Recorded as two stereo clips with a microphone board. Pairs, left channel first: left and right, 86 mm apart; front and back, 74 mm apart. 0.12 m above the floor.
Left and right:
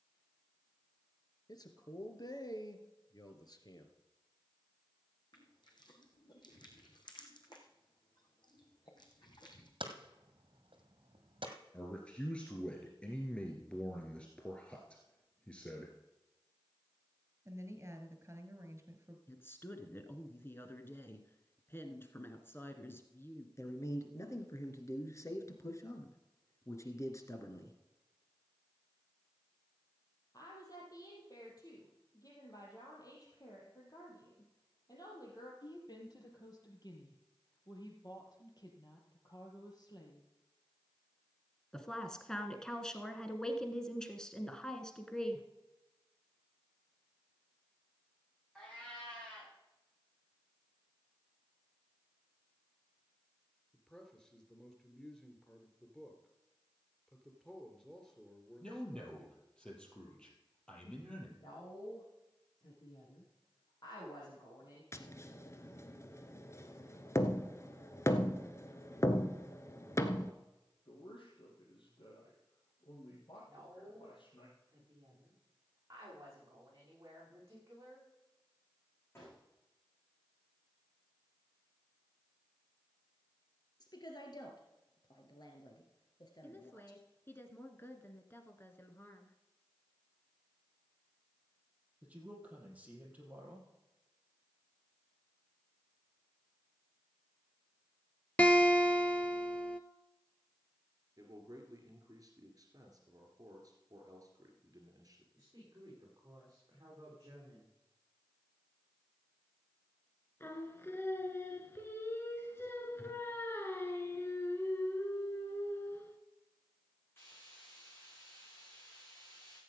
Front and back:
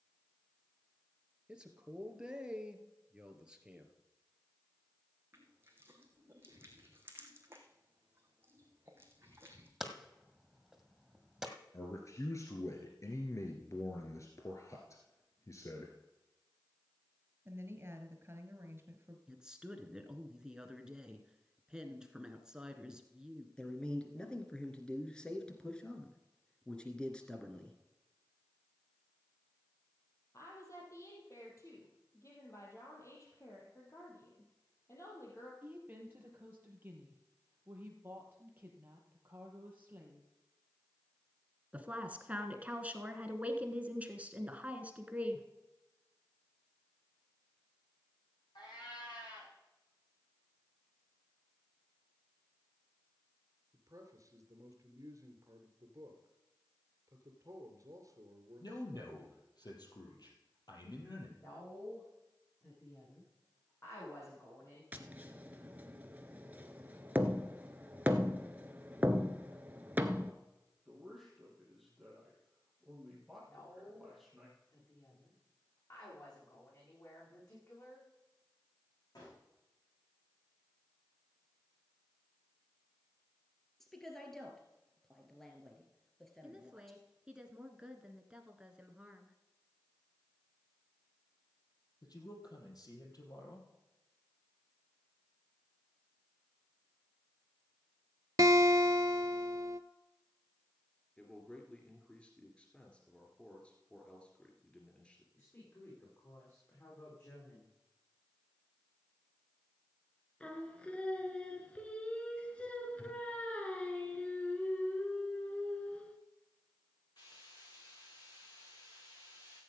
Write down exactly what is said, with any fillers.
It's a cold day, yelled the scamp. I refuse to wed any maid born in this poor hut, he said. And then he added a cunning arrangement for had stood in it only the other day, penned from outsider's view. There remained nothing for him to do save to push on, which he did stubbornly. I was at the infare, too, given by John H. Parrott, her guardian, an only girl. He had been to the coast of Guinea, where he bought and kidnapped a cargo of slaves. The flask found at Calshor had awakened his interest in the highest degree. The preface is the most amusing part of the book, but the poems also are worth... No, no, said Scrooge. I'm in earnest. No, said the other. I wasn't going in. The worst of it is that I only bought no, the pair last night, said the other. I wasn't going anywhere in particular. Just because I don't, replied the landlady. With them in this way, he does more good than the devil does him harm. But you will come and see him tomorrow? It will greatly increase the expense of our hordes, or else greatly diminish it. You speak Greek, of course, but how about German? I'm gonna be so proud of you.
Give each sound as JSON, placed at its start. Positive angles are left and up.
{"t": 1.5, "sound": "a man speaking", "azimuth_deg": 105, "distance_m": 1.7}
{"t": 5.3, "sound": "crushing", "azimuth_deg": 120, "distance_m": 2.5}
{"t": 9.8, "sound": "hammering", "azimuth_deg": -90, "distance_m": 1.8}
{"t": 11.7, "sound": "a man speaking", "azimuth_deg": 15, "distance_m": 1.5}
{"t": 17.4, "sound": "a woman speaking", "azimuth_deg": -135, "distance_m": 1.7}
{"t": 19.3, "sound": "a woman speaking", "azimuth_deg": 110, "distance_m": 1.4}
{"t": 23.6, "sound": "a man speaking", "azimuth_deg": 70, "distance_m": 1.7}
{"t": 30.3, "sound": "a woman speaking", "azimuth_deg": 45, "distance_m": 3.5}
{"t": 35.6, "sound": "a woman speaking", "azimuth_deg": 120, "distance_m": 3.5}
{"t": 41.7, "sound": "a woman speaking", "azimuth_deg": 155, "distance_m": 1.3}
{"t": 48.5, "sound": "a cat meowing", "azimuth_deg": 5, "distance_m": 7.5}
{"t": 53.7, "sound": "a man speaking", "azimuth_deg": 170, "distance_m": 2.5}
{"t": 58.6, "sound": "a man speaking", "azimuth_deg": 10, "distance_m": 3.0}
{"t": 61.4, "sound": "a woman speaking", "azimuth_deg": 50, "distance_m": 6.0}
{"t": 64.9, "sound": "tapping", "azimuth_deg": 125, "distance_m": 0.9}
{"t": 70.8, "sound": "a man speaking", "azimuth_deg": 90, "distance_m": 4.5}
{"t": 73.5, "sound": "a woman speaking", "azimuth_deg": -35, "distance_m": 8.0}
{"t": 79.2, "sound": "a gunshot", "azimuth_deg": 25, "distance_m": 7.0}
{"t": 83.8, "sound": "a woman speaking", "azimuth_deg": 85, "distance_m": 2.0}
{"t": 86.4, "sound": "a woman speaking", "azimuth_deg": 115, "distance_m": 1.2}
{"t": 92.0, "sound": "a man speaking", "azimuth_deg": -20, "distance_m": 4.0}
{"t": 98.4, "sound": "a guitar", "azimuth_deg": 160, "distance_m": 0.6}
{"t": 101.2, "sound": "a man speaking", "azimuth_deg": -70, "distance_m": 2.0}
{"t": 105.3, "sound": "a woman speaking", "azimuth_deg": -40, "distance_m": 7.0}
{"t": 110.4, "sound": "singing", "azimuth_deg": 60, "distance_m": 1.4}
{"t": 117.2, "sound": "frying", "azimuth_deg": 25, "distance_m": 4.0}